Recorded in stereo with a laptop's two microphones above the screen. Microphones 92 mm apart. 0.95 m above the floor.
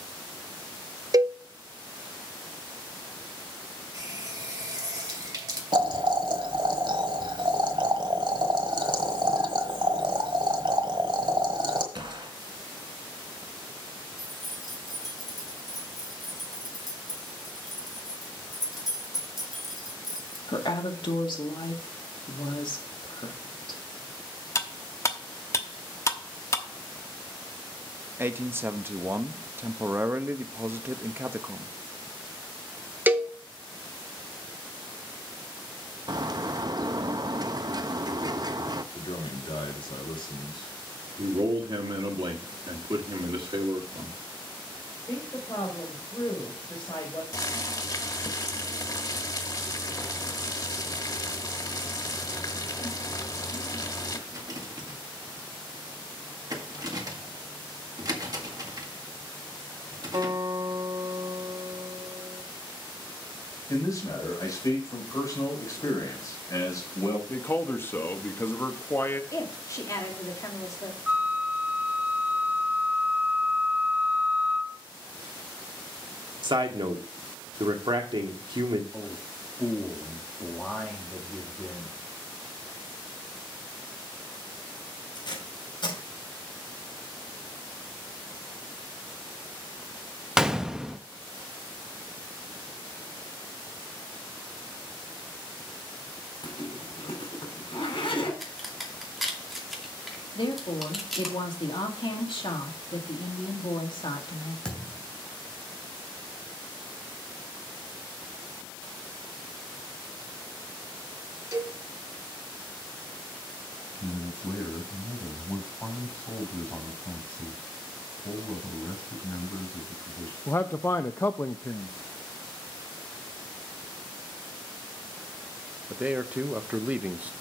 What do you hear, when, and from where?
1.1 s a cowbell: 40° right (ahead or behind), 0.6 m
3.9 s a running tap: 40° right (ahead or behind), 1.9 m
5.7 s boiling: 60° right (ahead or behind), 1.4 m
11.9 s a gunshot: 55° right (ahead or behind), 2.0 m
14.2 s keys jangling: centre (ahead or behind), 4 m
20.5 s a woman speaking: 60° left (ahead or behind), 1.9 m
24.6 s cutlery clinking: 35° left (ahead or behind), 1.0 m
28.2 s a man speaking: 25° right (ahead or behind), 0.8 m
33.1 s a cowbell: 20° right (ahead or behind), 0.6 m
36.1 s a bird: 45° right (ahead or behind), 0.6 m
38.9 s a man speaking: 70° left (ahead or behind), 2.5 m
41.2 s a man speaking: 65° right (ahead or behind), 1.7 m
45.1 s a woman speaking: 30° left (ahead or behind), 4 m
47.3 s boiling: 45° left (ahead or behind), 1.0 m
54.3 s a rattle: 45° right (ahead or behind), 1.7 m
60.1 s a guitar: 50° right (ahead or behind), 1.3 m
63.7 s a man speaking: 40° left (ahead or behind), 5 m
67.3 s a man speaking: 25° left (ahead or behind), 1.3 m
69.3 s a woman speaking: 40° left (ahead or behind), 2.5 m
71.1 s a flute: 20° right (ahead or behind), 0.6 m
76.4 s a man speaking: 60° right (ahead or behind), 1.7 m
78.9 s a man speaking: 10° left (ahead or behind), 1.5 m
85.2 s tape being pulled: 55° left (ahead or behind), 5 m
90.4 s a gunshot: 5° right (ahead or behind), 0.6 m
96.4 s a zipper: 75° left (ahead or behind), 3.5 m
98.4 s a crack: centre (ahead or behind), 2.5 m
100.3 s a woman speaking: 65° left (ahead or behind), 2 m
104.7 s a thud: 10° left (ahead or behind), 2.5 m
111.5 s a cowbell: 40° right (ahead or behind), 1.2 m
114.0 s a man speaking: 20° left (ahead or behind), 5 m
120.5 s a man speaking: 30° left (ahead or behind), 0.5 m
125.9 s a man speaking: 15° right (ahead or behind), 0.7 m